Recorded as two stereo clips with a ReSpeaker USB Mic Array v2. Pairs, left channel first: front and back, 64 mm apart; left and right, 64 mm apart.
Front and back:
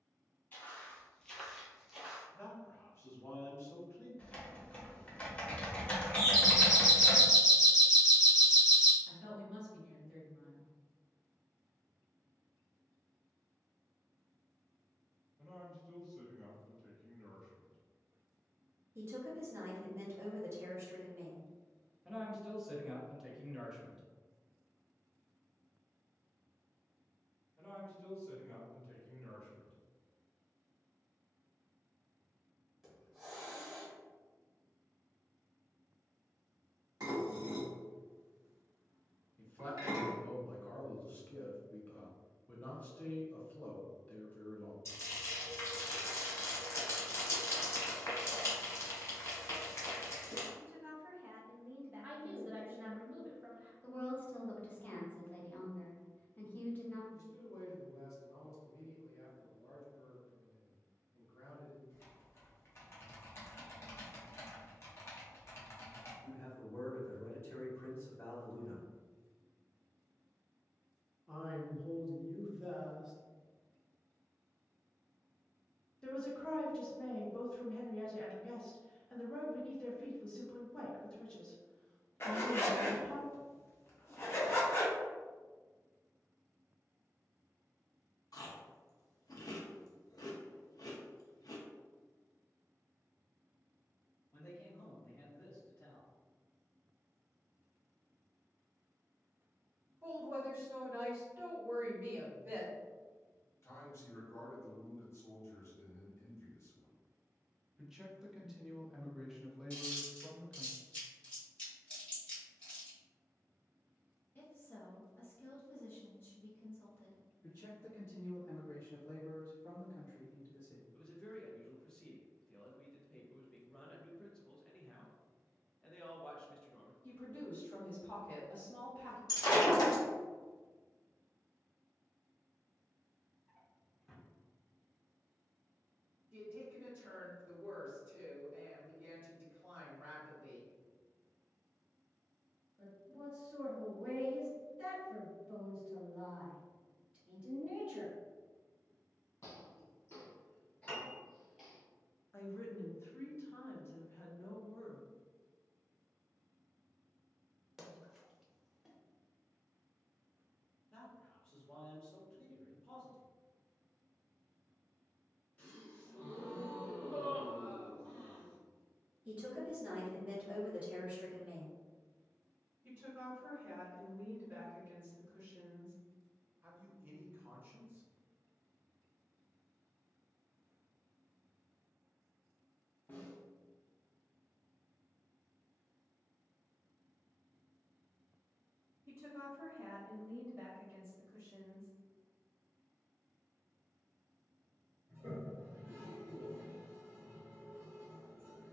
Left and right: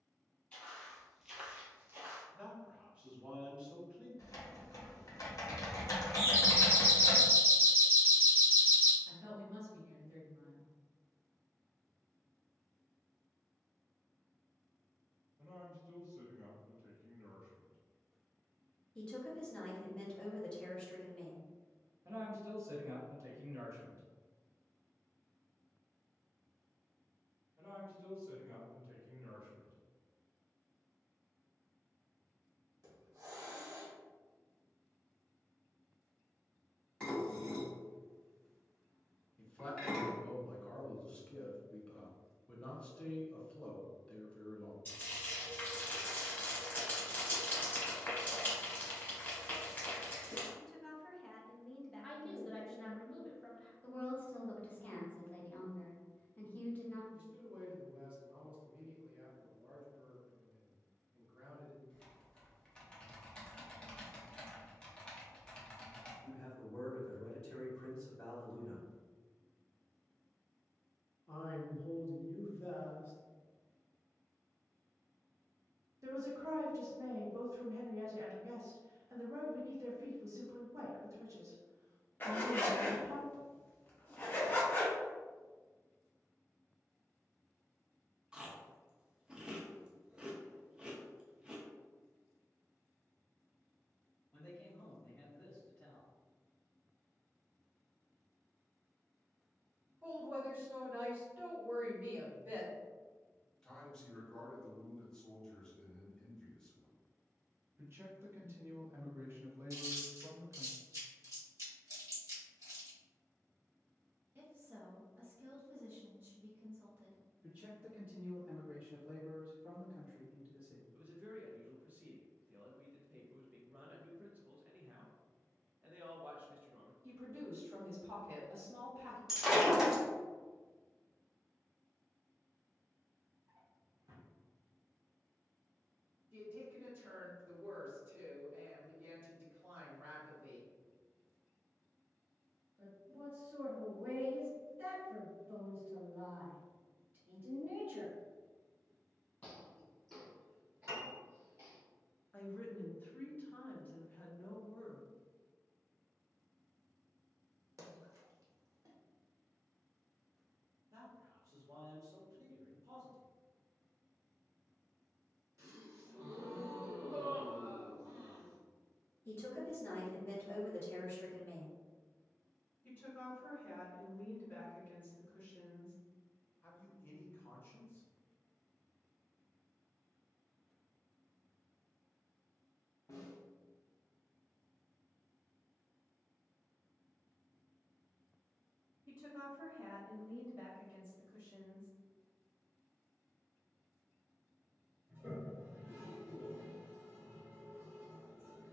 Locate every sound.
0.5 s footsteps: 35° left, 0.9 m; by 2.2 s 115° right, 1.1 m
2.3 s a man speaking: 25° right, 0.9 m
4.2 s typing on a keyboard: 65° left, 0.6 m
6.1 s a doorbell: 105° right, 1.6 m
9.1 s a woman speaking: 110° right, 0.8 m
15.4 s a man speaking: 100° right, 1.0 m
18.9 s a woman speaking: 160° left, 0.7 m
22.1 s a man speaking: 100° right, 0.7 m
27.6 s a man speaking: 65° right, 1.3 m
32.8 s a hiss: 95° right, 1.0 m
37.0 s dishes clattering: 165° left, 1.0 m
39.4 s a man speaking: 35° left, 0.6 m
44.9 s frying: 30° left, 1.2 m
50.6 s a woman speaking: 170° left, 0.5 m
52.0 s a woman speaking: 160° left, 0.6 m
53.8 s a woman speaking: 40° left, 0.6 m
57.1 s a man speaking: 25° right, 0.8 m
61.9 s typing on a keyboard: 20° left, 0.6 m
66.2 s a man speaking: 20° left, 1.3 m
71.3 s a man speaking: 95° left, 0.7 m
76.0 s a woman speaking: 75° right, 0.6 m
82.2 s a zipper: 40° left, 0.6 m
88.3 s chewing: 15° right, 0.5 m
94.3 s a man speaking: 25° left, 0.6 m
100.0 s a woman speaking: 140° right, 1.3 m
103.6 s a man speaking: 15° left, 0.9 m
107.8 s a man speaking: 100° right, 0.7 m
109.7 s chewing: 70° right, 1.3 m
114.3 s a woman speaking: 45° right, 0.6 m
117.4 s a man speaking: 35° right, 1.3 m
120.9 s a man speaking: 65° right, 0.6 m
127.0 s a woman speaking: 55° right, 1.6 m
129.3 s breaking glass: 10° right, 0.8 m
133.5 s a drawer: 90° right, 0.6 m
136.3 s a woman speaking: 135° right, 1.2 m
142.8 s a woman speaking: 125° right, 1.1 m
149.4 s footsteps: 30° left, 1.3 m; by 151.8 s 105° right, 1.2 m
150.9 s a piano: 55° right, 1.4 m
152.3 s a woman speaking: 35° left, 0.6 m
157.8 s a splash: 100° right, 0.6 m
160.9 s a man speaking: 75° right, 1.1 m
165.6 s a gasp: 65° right, 0.9 m
169.2 s a woman speaking: 120° left, 1.2 m
172.8 s a woman speaking: 130° left, 1.2 m
176.6 s a man speaking: 130° left, 0.6 m
183.1 s a snare drum: 55° left, 0.6 m
189.1 s a woman speaking: 145° right, 1.5 m
195.1 s a toilet flushing: 145° right, 1.2 m